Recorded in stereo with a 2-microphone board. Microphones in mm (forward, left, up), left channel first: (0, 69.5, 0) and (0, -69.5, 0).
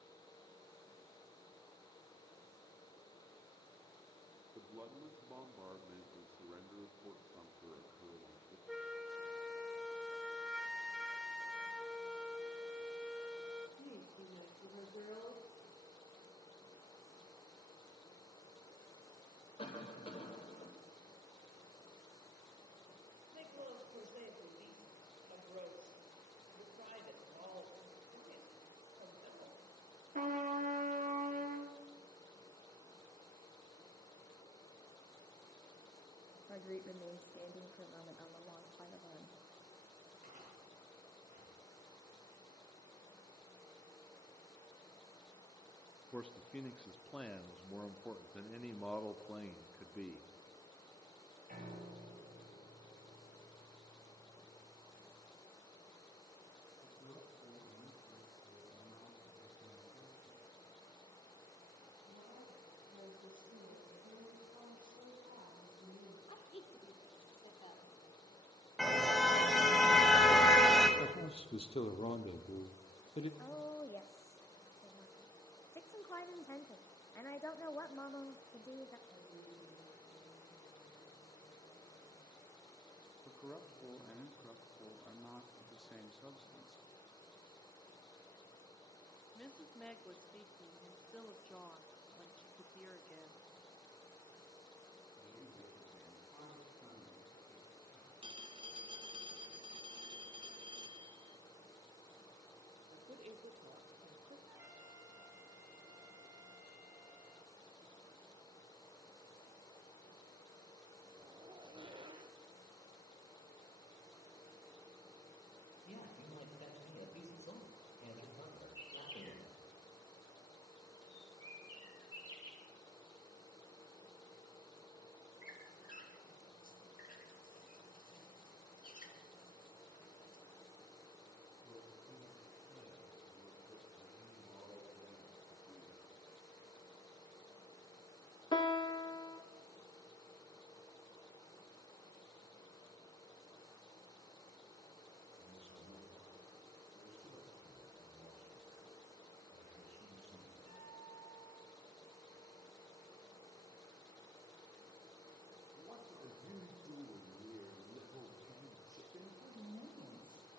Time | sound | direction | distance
4.5 | a man speaking | 15° right (ahead or behind) | 1.1 m
8.7 | a flute | 5° right (ahead or behind) | 0.5 m
13.8 | a woman speaking | 40° left (ahead or behind) | 1.5 m
19.6 | a cough | 40° left (ahead or behind) | 1.8 m
23.3 | a woman speaking | 65° right (ahead or behind) | 2 m
30.1 | a trumpet | 70° right (ahead or behind) | 1.2 m
36.5 | a woman speaking | 15° left (ahead or behind) | 0.8 m
40.2 | a cupboard door | 70° right (ahead or behind) | 6 m
46.1 | a man speaking | 5° left (ahead or behind) | 0.7 m
51.5 | a piano | 75° right (ahead or behind) | 3 m
56.8 | a man speaking | 30° left (ahead or behind) | 5.5 m
62.1 | a woman speaking | 80° right | 6.5 m
66.3 | a woman speaking | 40° left (ahead or behind) | 1.6 m
68.8 | a car horn | 5° left (ahead or behind) | 2 m
71.0 | a man speaking | 45° left (ahead or behind) | 0.9 m
73.4 | a woman speaking | 20° left (ahead or behind) | 0.7 m
79.1 | a woman speaking | 25° right (ahead or behind) | 6.5 m
83.2 | a man speaking | 5° left (ahead or behind) | 1.0 m
89.3 | a woman speaking | 5° left (ahead or behind) | 0.7 m
95.2 | a man speaking | 15° left (ahead or behind) | 10 m
98.2 | a phone ringing | 40° right (ahead or behind) | 0.8 m
102.9 | a woman speaking | 45° right (ahead or behind) | 1.1 m
104.5 | a trumpet | 20° right (ahead or behind) | 2.5 m
111.2 | a zipper | 35° right (ahead or behind) | 0.9 m
115.8 | a man speaking | 55° left (ahead or behind) | 2.5 m
118.8 | a bird | 25° left (ahead or behind) | 3 m
125.4 | a squeak | 80° left | 1.8 m
131.6 | a man speaking | 10° left (ahead or behind) | 9.5 m
138.5 | a piano | 35° left (ahead or behind) | 0.8 m
145.4 | a man speaking | 45° right (ahead or behind) | 6.5 m
150.7 | a guitar | 70° right (ahead or behind) | 8 m
155.7 | a man speaking | 30° right (ahead or behind) | 1.7 m
159.4 | a woman speaking | 35° right (ahead or behind) | 2.5 m